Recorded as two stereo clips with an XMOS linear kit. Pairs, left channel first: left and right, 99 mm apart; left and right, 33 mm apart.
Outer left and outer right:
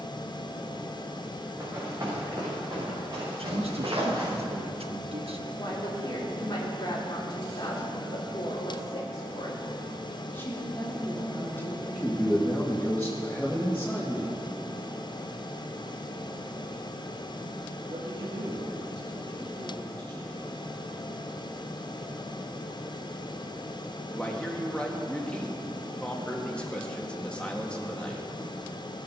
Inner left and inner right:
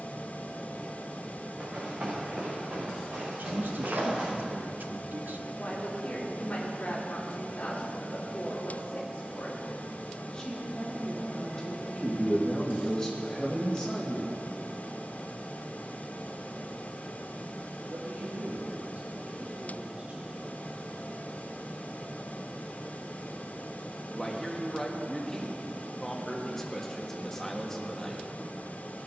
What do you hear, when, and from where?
1.6 s running footsteps: 35° right (ahead or behind), 6 m; by 4.4 s 40° right (ahead or behind), 7 m
3.4 s a man speaking: 75° right (ahead or behind), 1.2 m
5.5 s a woman speaking: 45° left (ahead or behind), 3 m
10.3 s a woman speaking: 20° left (ahead or behind), 3.5 m
11.9 s a man speaking: 10° left (ahead or behind), 2 m
17.9 s a man speaking: 50° right (ahead or behind), 2.5 m
24.1 s a man speaking: 10° left (ahead or behind), 1.9 m